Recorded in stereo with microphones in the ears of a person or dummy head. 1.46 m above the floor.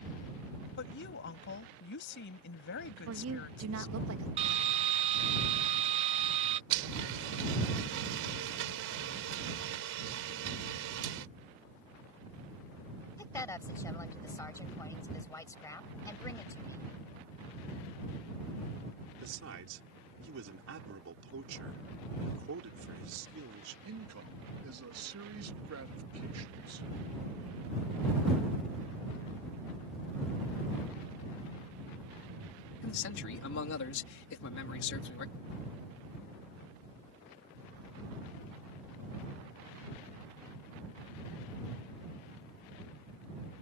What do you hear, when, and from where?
0.8 s a woman speaking: 60° left (ahead or behind)
3.1 s a woman speaking: 75° right (ahead or behind)
4.4 s a drill: 25° right (ahead or behind)
6.7 s a blender: 70° right (ahead or behind)
13.2 s a woman speaking: 10° left (ahead or behind)
19.2 s a man speaking: 80° right
23.8 s a man speaking: 80° right
32.8 s a man speaking: 65° left (ahead or behind)